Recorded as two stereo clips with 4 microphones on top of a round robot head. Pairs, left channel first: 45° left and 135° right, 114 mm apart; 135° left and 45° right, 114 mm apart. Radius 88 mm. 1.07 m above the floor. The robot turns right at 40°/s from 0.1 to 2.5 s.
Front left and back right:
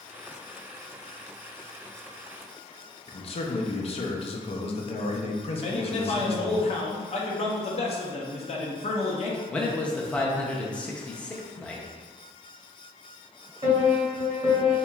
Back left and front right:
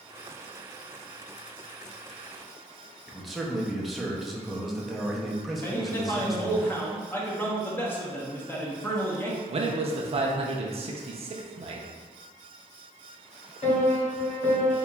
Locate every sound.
3.1 s a man speaking: 45° left, 0.7 m
5.6 s a man speaking: 65° left, 0.9 m
9.5 s a man speaking: 35° right, 0.6 m
13.6 s a piano: 170° left, 1.5 m